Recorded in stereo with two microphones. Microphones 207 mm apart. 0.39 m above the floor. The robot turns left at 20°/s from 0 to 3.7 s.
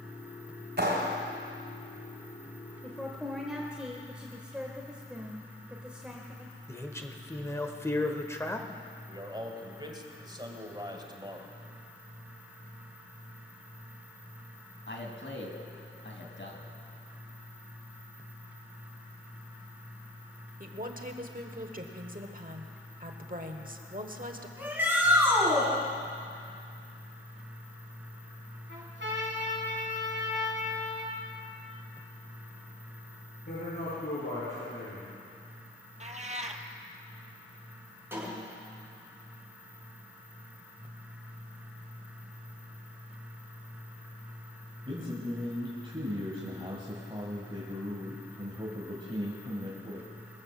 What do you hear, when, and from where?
0.8 s a clap: 50° right (ahead or behind), 2.5 m; by 1.2 s 55° right (ahead or behind), 2.5 m
2.8 s a woman speaking: 5° left (ahead or behind), 1.2 m; by 6.5 s 5° right (ahead or behind), 1.2 m
6.7 s a man speaking: 15° left (ahead or behind), 1.2 m
9.1 s a man speaking: 20° right (ahead or behind), 1.7 m
14.9 s a man speaking: 60° left (ahead or behind), 2 m
20.6 s a woman speaking: 40° right (ahead or behind), 1.2 m
24.6 s a shout: 10° right (ahead or behind), 4 m
28.7 s a trumpet: 65° right (ahead or behind), 3 m
33.5 s a man speaking: 60° left (ahead or behind), 6.5 m
36.0 s a cat meowing: 35° right (ahead or behind), 0.9 m
38.1 s a snare drum: 10° right (ahead or behind), 5.5 m
44.9 s a man speaking: 25° right (ahead or behind), 2 m